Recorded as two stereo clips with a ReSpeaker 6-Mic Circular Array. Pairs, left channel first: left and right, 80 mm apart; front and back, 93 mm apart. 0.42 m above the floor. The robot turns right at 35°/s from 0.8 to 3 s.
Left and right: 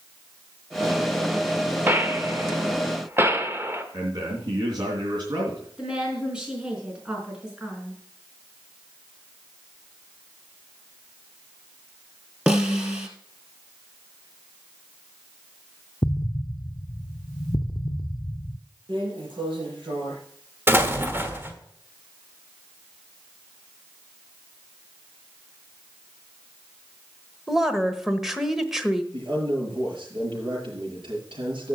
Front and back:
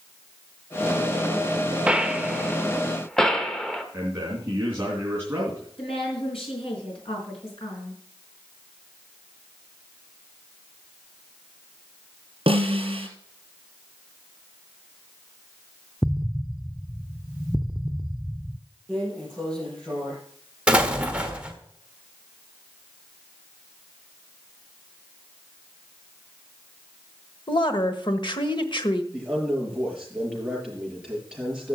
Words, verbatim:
And then he is our nearest relative. The man whom she hated offered his arm. In and closing a drawer. Blotter from tree to tree. The unknown voice then directed me to take ten steps.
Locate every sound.
1.9 s a gunshot: 120° right, 1.2 m; by 3.8 s 80° right, 1.2 m
3.9 s a man speaking: 115° right, 3.5 m
5.8 s a woman speaking: 10° right, 5 m
12.5 s a snare drum: 165° right, 2.5 m
16.0 s an explosion: 95° left, 0.6 m
18.9 s a drawer: 80° right, 4.5 m
20.7 s an explosion: 115° right, 1.5 m
27.5 s a woman speaking: 5° right, 1.2 m
29.1 s a man speaking: 95° right, 6.5 m